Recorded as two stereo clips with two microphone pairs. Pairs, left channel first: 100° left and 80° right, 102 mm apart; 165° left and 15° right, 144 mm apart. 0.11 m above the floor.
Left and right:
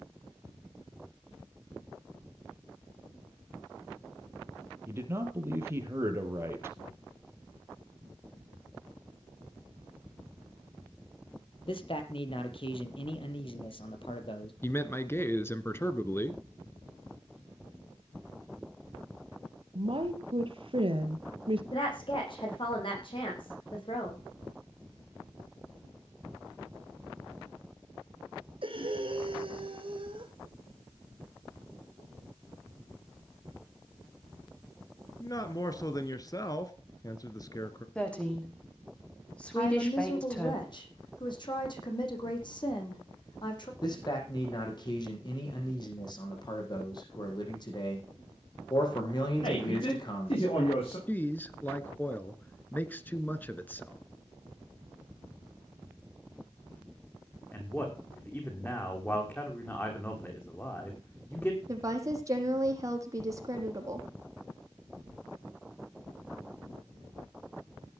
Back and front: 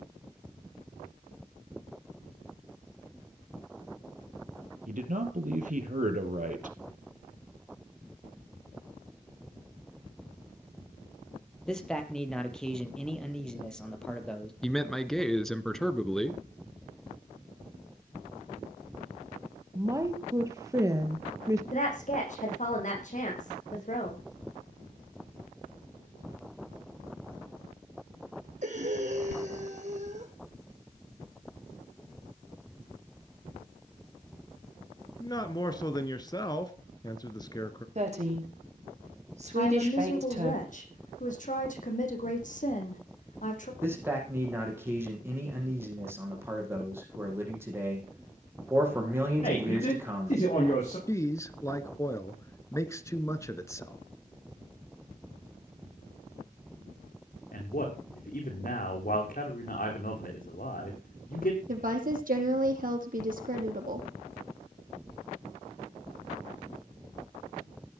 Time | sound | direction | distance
4.9 | a man speaking | 15° right | 3 m
11.7 | a man speaking | 80° left | 3 m
14.6 | a man speaking | 80° left | 1.5 m
19.8 | a woman speaking | 80° right | 2.5 m
21.7 | a woman speaking | 135° left | 8 m
28.6 | breathing | 50° right | 2.5 m
35.2 | a man speaking | 120° left | 1.4 m
38.0 | a woman speaking | 20° left | 5.5 m
39.5 | a woman speaking | 140° left | 5 m
43.8 | a man speaking | 60° left | 6 m
49.4 | a man speaking | 125° left | 7.5 m
51.1 | a man speaking | 135° left | 1.4 m
57.5 | a man speaking | 170° left | 6.5 m
61.7 | a woman speaking | 25° right | 4.5 m